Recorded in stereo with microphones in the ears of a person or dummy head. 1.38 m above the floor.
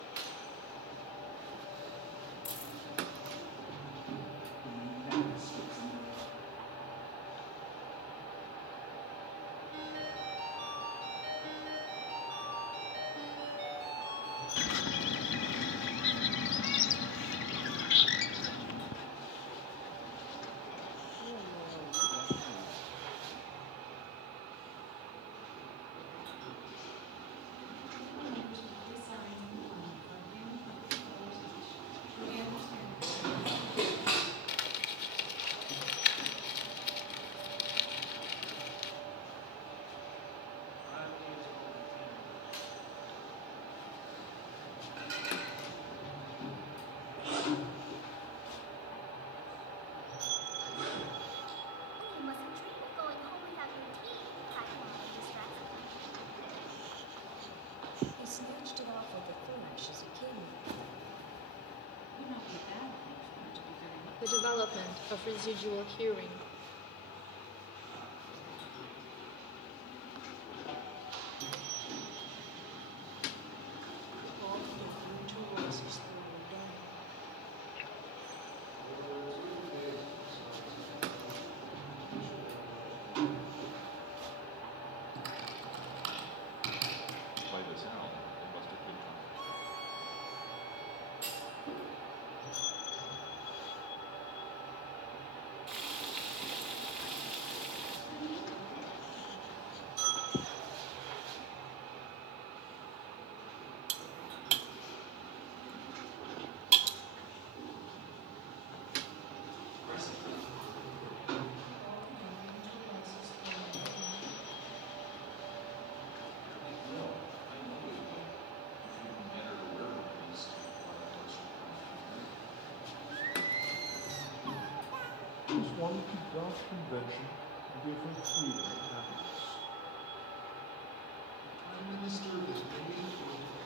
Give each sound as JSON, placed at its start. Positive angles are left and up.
{"t": 0.2, "sound": "a clap", "side_deg": -15, "distance_m": 2.5}
{"t": 2.5, "sound": "a dropped coin", "side_deg": 50, "distance_m": 1.4}
{"t": 4.6, "sound": "a man speaking", "side_deg": 25, "distance_m": 2.0}
{"t": 9.7, "sound": "a ringtone", "side_deg": -20, "distance_m": 7.0}
{"t": 14.6, "sound": "a bird", "side_deg": 60, "distance_m": 0.6}
{"t": 21.2, "sound": "a man speaking", "side_deg": 45, "distance_m": 0.7}
{"t": 27.9, "sound": "a woman speaking", "side_deg": -40, "distance_m": 6.5}
{"t": 33.0, "sound": "running footsteps", "side_deg": 15, "distance_m": 5.5}
{"t": 34.5, "sound": "crumpling", "side_deg": 50, "distance_m": 0.8}
{"t": 40.9, "sound": "a woman speaking", "side_deg": -60, "distance_m": 3.5}
{"t": 42.5, "sound": "a clap", "side_deg": 45, "distance_m": 4.0}
{"t": 45.0, "sound": "dishes clattering", "side_deg": -70, "distance_m": 6.0}
{"t": 46.8, "sound": "a zipper", "side_deg": -30, "distance_m": 5.0}
{"t": 52.0, "sound": "a woman speaking", "side_deg": -70, "distance_m": 1.5}
{"t": 58.2, "sound": "a woman speaking", "side_deg": -80, "distance_m": 1.1}
{"t": 60.6, "sound": "a bird", "side_deg": -30, "distance_m": 1.5}
{"t": 62.1, "sound": "a woman speaking", "side_deg": 65, "distance_m": 2.5}
{"t": 64.2, "sound": "a woman speaking", "side_deg": 30, "distance_m": 0.6}
{"t": 70.7, "sound": "a piano", "side_deg": 70, "distance_m": 2.5}
{"t": 74.2, "sound": "a woman speaking", "side_deg": -55, "distance_m": 1.8}
{"t": 78.8, "sound": "a man speaking", "side_deg": -40, "distance_m": 3.5}
{"t": 85.2, "sound": "typing on a keyboard", "side_deg": -55, "distance_m": 2.0}
{"t": 87.5, "sound": "a man speaking", "side_deg": 20, "distance_m": 1.4}
{"t": 89.3, "sound": "a violin", "side_deg": 0, "distance_m": 4.0}
{"t": 91.2, "sound": "a clunk", "side_deg": -10, "distance_m": 5.5}
{"t": 95.7, "sound": "boiling", "side_deg": 0, "distance_m": 1.8}
{"t": 98.1, "sound": "a woman speaking", "side_deg": 60, "distance_m": 2.0}
{"t": 103.9, "sound": "a crack", "side_deg": -35, "distance_m": 0.6}
{"t": 109.8, "sound": "a man speaking", "side_deg": -35, "distance_m": 5.5}
{"t": 111.6, "sound": "a woman speaking", "side_deg": -55, "distance_m": 5.0}
{"t": 116.6, "sound": "a man speaking", "side_deg": 25, "distance_m": 6.0}
{"t": 123.1, "sound": "singing", "side_deg": -25, "distance_m": 0.5}
{"t": 125.6, "sound": "a man speaking", "side_deg": 25, "distance_m": 0.9}
{"t": 131.4, "sound": "a man speaking", "side_deg": 75, "distance_m": 4.5}